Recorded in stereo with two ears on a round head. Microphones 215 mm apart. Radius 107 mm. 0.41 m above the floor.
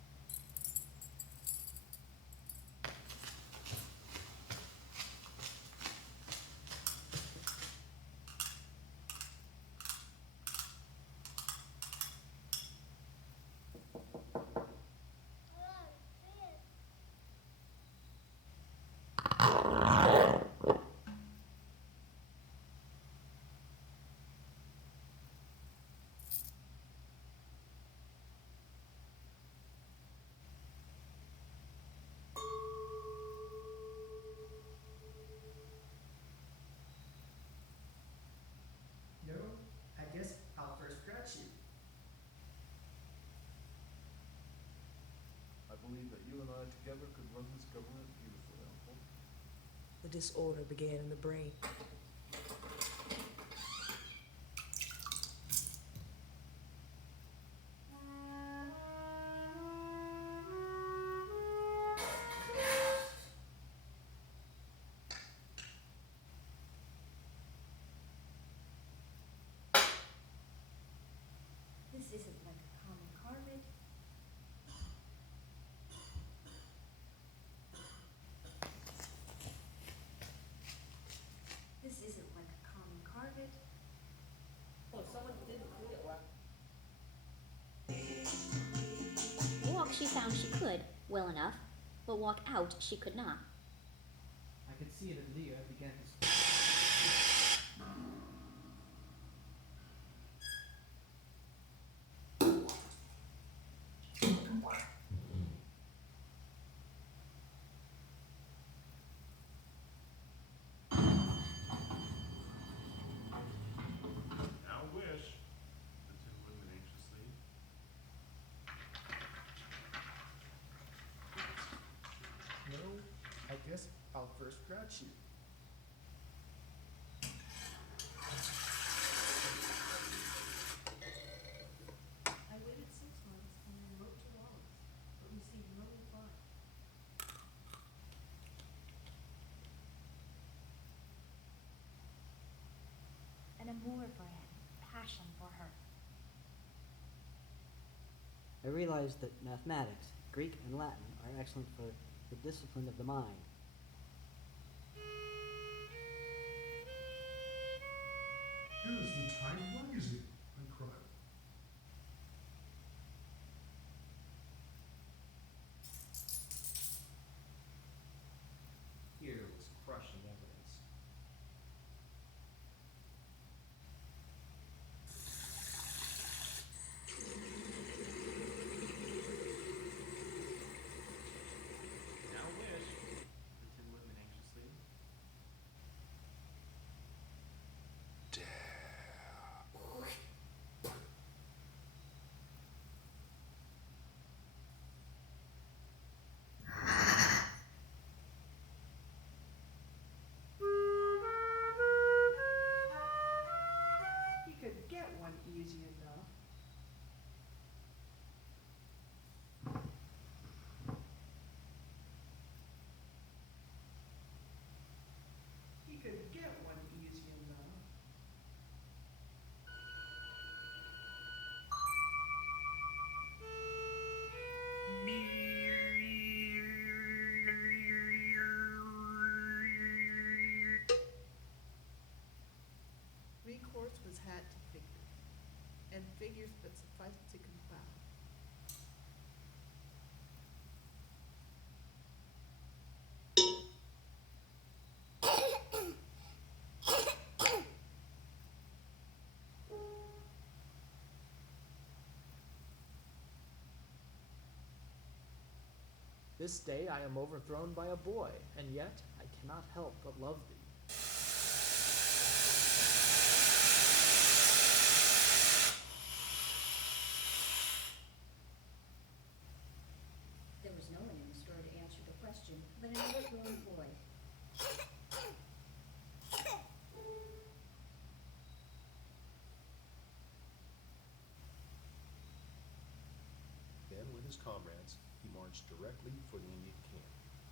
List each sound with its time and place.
0.3 s keys jangling: 45° left (ahead or behind), 0.7 m; by 3.8 s 5° left (ahead or behind), 1.6 m
2.8 s running footsteps: 60° right (ahead or behind), 3 m; by 7.7 s 50° right (ahead or behind), 4 m
6.9 s cutlery clinking: 80° right, 2.5 m
13.7 s knocking: 20° right (ahead or behind), 2.0 m
15.5 s a child speaking: 45° left (ahead or behind), 1.8 m
19.2 s a zipper: 20° right (ahead or behind), 0.7 m
21.1 s a snare drum: 70° left (ahead or behind), 3.5 m
26.2 s a dropped coin: 40° left (ahead or behind), 0.8 m
32.4 s a clink: 10° right (ahead or behind), 2.5 m
39.2 s a man speaking: 50° right (ahead or behind), 8 m
45.7 s a man speaking: 15° left (ahead or behind), 2 m
50.0 s a woman speaking: 40° left (ahead or behind), 1.2 m
51.6 s a squeak: 20° right (ahead or behind), 3 m
54.6 s dripping: 55° right (ahead or behind), 1.4 m
56.0 s a thud: 45° right (ahead or behind), 4 m
57.9 s a flute: 25° right (ahead or behind), 10 m
62.0 s dishes clattering: 5° right (ahead or behind), 4 m
65.1 s a clap: 20° right (ahead or behind), 6.5 m
69.7 s a clap: 5° left (ahead or behind), 2.5 m
71.9 s a woman speaking: 30° right (ahead or behind), 4.5 m
74.7 s a cough: 45° right (ahead or behind), 3.5 m
78.6 s running footsteps: 10° right (ahead or behind), 0.8 m; by 81.6 s 40° left (ahead or behind), 4.5 m
81.8 s a woman speaking: 60° left (ahead or behind), 5.5 m
84.9 s a microwave: 10° left (ahead or behind), 4 m
87.9 s a guitar: 20° right (ahead or behind), 3.5 m
89.6 s a woman speaking: 20° right (ahead or behind), 0.8 m
94.7 s a man speaking: 25° right (ahead or behind), 2.5 m
96.2 s sawing: 30° right (ahead or behind), 1.3 m
97.7 s dripping: 10° right (ahead or behind), 5 m
100.4 s a squeak: 70° left (ahead or behind), 2 m
102.4 s a splash: 35° right (ahead or behind), 1.5 m
105.1 s breathing: 25° left (ahead or behind), 1.0 m
110.9 s a sliding door: 85° right, 2.5 m
114.6 s a man speaking: 75° left (ahead or behind), 5.5 m
118.7 s a rattle: 5° right (ahead or behind), 4.5 m
122.7 s a man speaking: 30° right (ahead or behind), 2 m
127.2 s a toilet flushing: 60° left (ahead or behind), 1.8 m
130.9 s a clunk: 10° left (ahead or behind), 0.7 m
132.5 s a woman speaking: 60° left (ahead or behind), 8.5 m
137.2 s chewing: 30° right (ahead or behind), 1.0 m
143.6 s a woman speaking: 5° left (ahead or behind), 2 m
148.6 s a man speaking: 20° left (ahead or behind), 1.0 m
154.9 s a violin: 30° right (ahead or behind), 0.7 m
158.8 s a man speaking: 50° right (ahead or behind), 6 m
165.8 s a dropped coin: 40° left (ahead or behind), 4.5 m
169.2 s a man speaking: 45° left (ahead or behind), 3.5 m
175.1 s a running tap: 10° left (ahead or behind), 1.6 m
176.7 s a running tap: 40° left (ahead or behind), 0.9 m
182.2 s a man speaking: 65° right (ahead or behind), 3 m
188.3 s whispering: centre (ahead or behind), 0.9 m
189.7 s throat clearing: 15° left (ahead or behind), 6.5 m
196.6 s breathing: 60° left (ahead or behind), 2.5 m
200.6 s a flute: 10° right (ahead or behind), 1.7 m
204.5 s a woman speaking: centre (ahead or behind), 6 m
209.6 s a crack: centre (ahead or behind), 1.3 m
215.9 s a woman speaking: 45° right (ahead or behind), 7 m
219.7 s a violin: 15° left (ahead or behind), 3 m
221.7 s a bell: 15° right (ahead or behind), 9.5 m
223.4 s a violin: 25° right (ahead or behind), 6 m
224.9 s singing: 65° left (ahead or behind), 1.0 m
230.9 s a cowbell: 55° left (ahead or behind), 0.7 m
233.4 s a woman speaking: 40° left (ahead or behind), 1.4 m
238.7 s cutlery clinking: 15° left (ahead or behind), 6 m
243.4 s a cowbell: centre (ahead or behind), 0.7 m
245.2 s a cough: 20° right (ahead or behind), 0.7 m
247.4 s a finger snap: 20° left (ahead or behind), 0.5 m
249.7 s a piano: 15° right (ahead or behind), 10 m
256.4 s a man speaking: 15° right (ahead or behind), 0.9 m
260.9 s boiling: 45° right (ahead or behind), 1.5 m
265.8 s a hiss: 75° left (ahead or behind), 7 m
270.6 s a woman speaking: 55° left (ahead or behind), 6 m
272.9 s a cough: 40° left (ahead or behind), 1.1 m
276.9 s a piano: 55° right (ahead or behind), 8 m
283.9 s a man speaking: 20° left (ahead or behind), 1.6 m